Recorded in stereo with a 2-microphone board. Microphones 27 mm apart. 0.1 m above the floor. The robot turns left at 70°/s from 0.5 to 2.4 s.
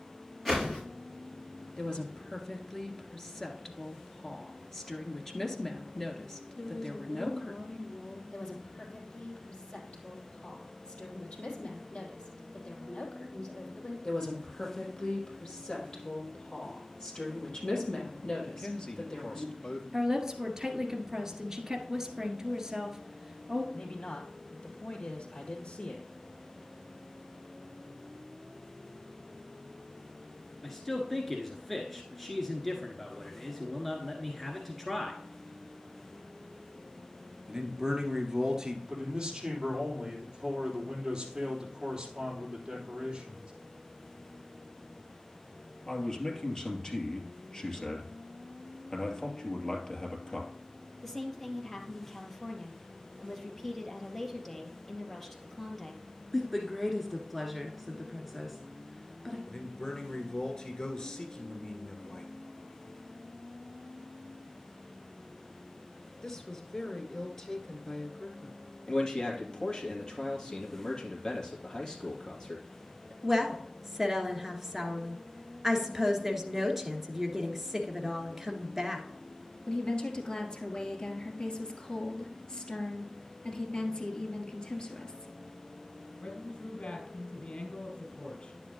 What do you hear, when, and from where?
0.5 s a whoosh: 15° left (ahead or behind), 5.5 m; by 0.8 s 35° left (ahead or behind), 5.5 m
1.8 s a woman speaking: 80° left, 1.6 m; by 7.5 s 35° left, 1.6 m
6.5 s a woman speaking: 45° left (ahead or behind), 2 m
8.3 s a woman speaking: 60° left (ahead or behind), 3 m
14.0 s a woman speaking: 35° left (ahead or behind), 4 m
18.4 s a man speaking: 40° left (ahead or behind), 1.7 m
19.9 s a woman speaking: 20° right (ahead or behind), 1.4 m
23.7 s a man speaking: 55° left (ahead or behind), 2.0 m
30.6 s a man speaking: 10° left (ahead or behind), 1.2 m
37.5 s a man speaking: 20° right (ahead or behind), 1.4 m
38.9 s a man speaking: 25° right (ahead or behind), 3 m
45.9 s a man speaking: 30° left (ahead or behind), 2 m
51.0 s a woman speaking: 15° left (ahead or behind), 2.0 m
56.3 s a woman speaking: centre (ahead or behind), 1.2 m
59.5 s a man speaking: 35° left (ahead or behind), 1.6 m
66.2 s a woman speaking: 30° left (ahead or behind), 1.2 m
68.9 s a man speaking: 35° left (ahead or behind), 2.5 m
73.2 s a woman speaking: 5° right (ahead or behind), 1.6 m
79.7 s a woman speaking: 40° left (ahead or behind), 1.7 m
86.2 s a man speaking: 45° left (ahead or behind), 2.5 m